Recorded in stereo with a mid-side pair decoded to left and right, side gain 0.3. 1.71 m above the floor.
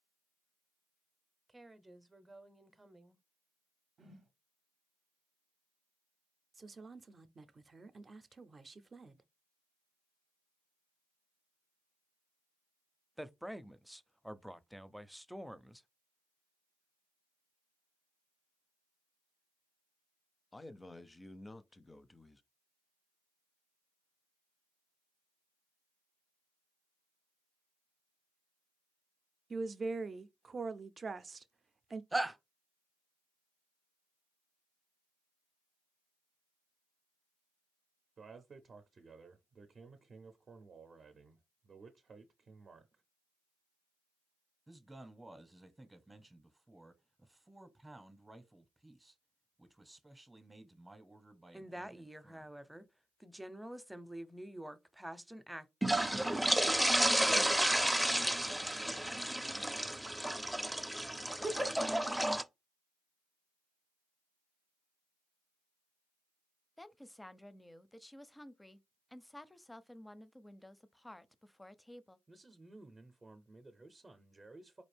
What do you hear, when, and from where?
1.5 s a woman speaking: 25° right, 0.7 m
4.0 s a whoosh: 60° right, 0.7 m
6.5 s a woman speaking: 45° right, 0.6 m
13.2 s a man speaking: straight ahead, 0.5 m
20.5 s a man speaking: 30° left, 0.5 m
29.5 s a woman speaking: 50° right, 0.5 m
32.1 s a shout: 25° right, 0.8 m
38.2 s a man speaking: 55° right, 0.6 m
44.7 s a man speaking: 20° right, 0.8 m
51.5 s a woman speaking: 5° right, 0.7 m
55.8 s a toilet flushing: 10° right, 0.5 m
61.4 s a giggle: 10° right, 0.7 m
66.8 s a woman speaking: 15° left, 0.5 m
72.3 s a man speaking: 30° right, 0.6 m